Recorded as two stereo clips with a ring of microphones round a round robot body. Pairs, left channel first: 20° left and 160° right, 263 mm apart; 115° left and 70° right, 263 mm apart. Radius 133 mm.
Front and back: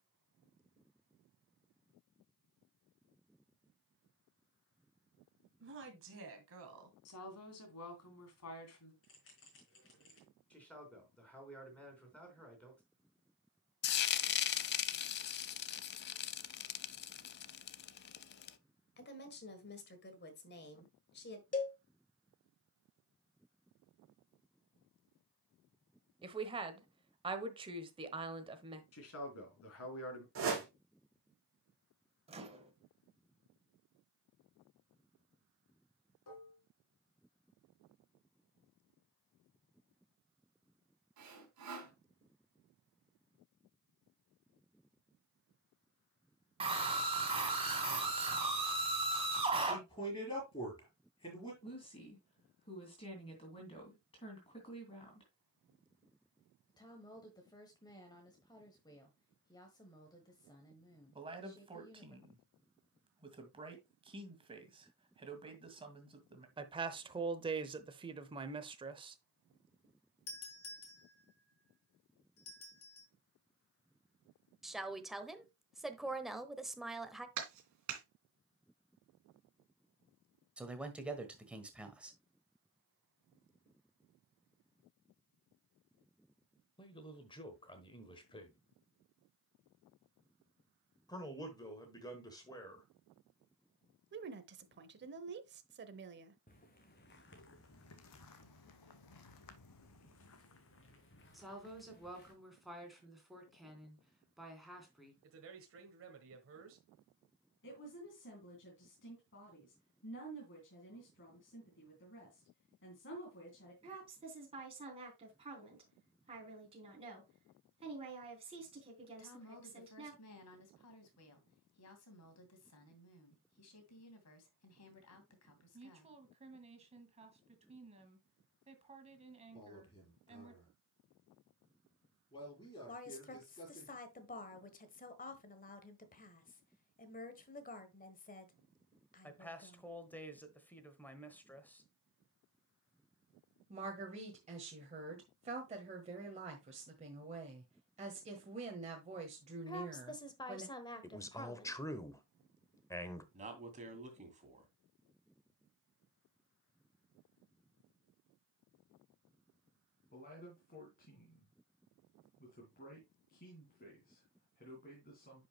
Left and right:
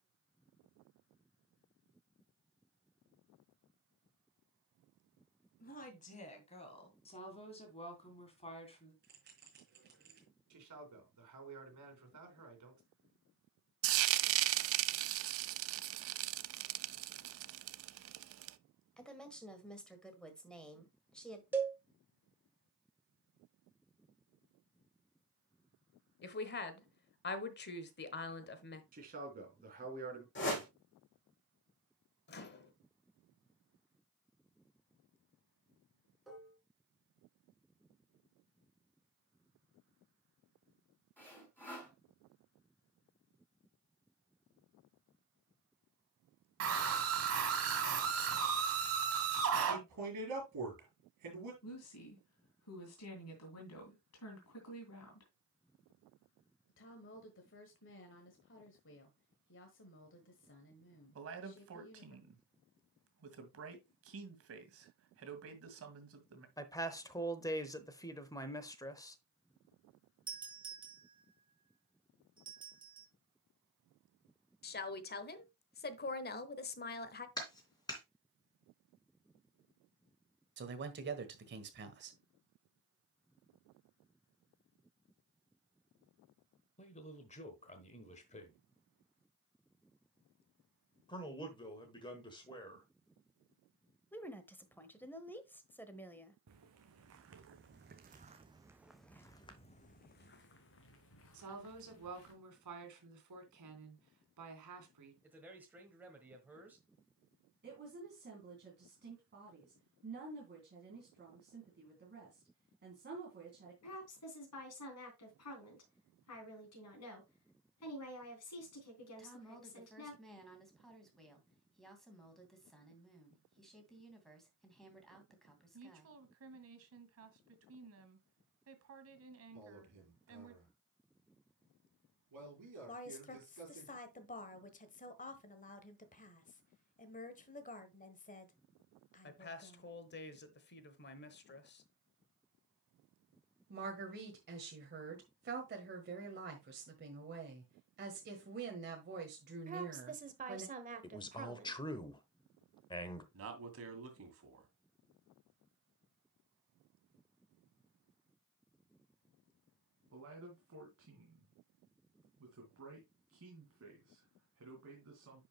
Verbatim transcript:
My dear girl. Salvos of welcome were fired from... She shall go, though how we are to manage without her, I don't... At the mention of Mister Goodwood's name, she had... If we had, I would choose the island of Me... She shall go, though how we are to... He pointed upward, and would... Lucy, who was standing at the window, turned quickly round. Tom molded the first man on his potter's wheel. He also molded the sun and moon. A lad of fourteen, with a bright, keen face, had obeyed the summons of the... I passed whole days at the feet of my mistress. Shall we tell him? Said Coronel with a smile at Hack. So they went together to the king's palace. Played a little joke on the English pig. Colonel Woodville had begun to swear. We were not disappointed in the least, said Amelia. Salvos of welcome were fired from the fort cannon by a half-breed. It's a very strange remedy of hers. It was an assemblage of distinct bodies, none of which had any strong sympathy with the rest, and some of which had... Perhaps this is by some act of Parliament. I really do not know. Anyway, I have ceased to kick against Tom the pricks and the first now... man on his potter's wheel. He also molded the sun and moon. He shaped the universe and hammered out the copper sky. Mutual recrimination passed between them. They parted in anger. Him, and were... While we are Marius thrust discussing... aside the bar which had so often allowed him to pass, emerged from the garden and said, I, I passed go. whole days at the feet of my mistress. Marguerite, as she heard, felt that her very life was slipping away, as if when that voice drew Perhaps nearer... This is by some act it was of all true, and not what they are looking for. The lad of fourteen, with a bright, keen face, had obeyed the sum...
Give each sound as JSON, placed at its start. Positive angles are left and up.
{"t": 5.6, "sound": "a woman speaking", "azimuth_deg": 165, "distance_m": 2.5}
{"t": 7.0, "sound": "a woman speaking", "azimuth_deg": 45, "distance_m": 2.5}
{"t": 9.0, "sound": "a bell", "azimuth_deg": -15, "distance_m": 5.0}
{"t": 10.5, "sound": "a man speaking", "azimuth_deg": -60, "distance_m": 3.5}
{"t": 13.8, "sound": "frying", "azimuth_deg": -30, "distance_m": 0.5}
{"t": 19.0, "sound": "a woman speaking", "azimuth_deg": 25, "distance_m": 1.8}
{"t": 21.5, "sound": "a cowbell", "azimuth_deg": 5, "distance_m": 1.3}
{"t": 26.2, "sound": "a woman speaking", "azimuth_deg": 140, "distance_m": 1.2}
{"t": 28.9, "sound": "a man speaking", "azimuth_deg": -10, "distance_m": 3.0}
{"t": 30.4, "sound": "a whoosh", "azimuth_deg": 160, "distance_m": 4.0}
{"t": 32.3, "sound": "a microwave", "azimuth_deg": 145, "distance_m": 1.0}
{"t": 36.3, "sound": "dishes clattering", "azimuth_deg": 20, "distance_m": 2.5}
{"t": 41.2, "sound": "sawing", "azimuth_deg": -165, "distance_m": 3.5}
{"t": 46.6, "sound": "a scream", "azimuth_deg": -90, "distance_m": 2.5}
{"t": 49.7, "sound": "a man speaking", "azimuth_deg": -50, "distance_m": 6.0}
{"t": 51.6, "sound": "a woman speaking", "azimuth_deg": 90, "distance_m": 2.5}
{"t": 56.7, "sound": "a woman speaking", "azimuth_deg": 95, "distance_m": 1.3}
{"t": 61.1, "sound": "a man speaking", "azimuth_deg": -90, "distance_m": 2.0}
{"t": 66.6, "sound": "a man speaking", "azimuth_deg": 165, "distance_m": 0.9}
{"t": 70.3, "sound": "a doorbell", "azimuth_deg": 0, "distance_m": 3.0}
{"t": 74.6, "sound": "a woman speaking", "azimuth_deg": 115, "distance_m": 1.0}
{"t": 77.4, "sound": "a clap", "azimuth_deg": -175, "distance_m": 3.0}
{"t": 80.6, "sound": "a man speaking", "azimuth_deg": -75, "distance_m": 1.6}
{"t": 86.8, "sound": "a man speaking", "azimuth_deg": 75, "distance_m": 1.2}
{"t": 91.1, "sound": "a man speaking", "azimuth_deg": 70, "distance_m": 1.5}
{"t": 94.1, "sound": "a woman speaking", "azimuth_deg": -170, "distance_m": 1.1}
{"t": 96.5, "sound": "footsteps", "azimuth_deg": -40, "distance_m": 1.7}
{"t": 101.3, "sound": "a woman speaking", "azimuth_deg": -70, "distance_m": 3.0}
{"t": 105.2, "sound": "a man speaking", "azimuth_deg": -150, "distance_m": 1.3}
{"t": 107.6, "sound": "a woman speaking", "azimuth_deg": -20, "distance_m": 3.0}
{"t": 113.8, "sound": "a woman speaking", "azimuth_deg": 135, "distance_m": 4.0}
{"t": 119.1, "sound": "a woman speaking", "azimuth_deg": 25, "distance_m": 2.5}
{"t": 125.7, "sound": "a woman speaking", "azimuth_deg": -95, "distance_m": 2.0}
{"t": 129.5, "sound": "a man speaking", "azimuth_deg": -50, "distance_m": 6.0}
{"t": 132.9, "sound": "a woman speaking", "azimuth_deg": 65, "distance_m": 1.2}
{"t": 139.2, "sound": "a man speaking", "azimuth_deg": 100, "distance_m": 1.1}
{"t": 143.7, "sound": "a woman speaking", "azimuth_deg": -100, "distance_m": 1.5}
{"t": 149.7, "sound": "a woman speaking", "azimuth_deg": -40, "distance_m": 1.2}
{"t": 151.0, "sound": "a man speaking", "azimuth_deg": 75, "distance_m": 0.9}
{"t": 153.3, "sound": "a man speaking", "azimuth_deg": -95, "distance_m": 2.5}
{"t": 160.1, "sound": "a man speaking", "azimuth_deg": -35, "distance_m": 2.5}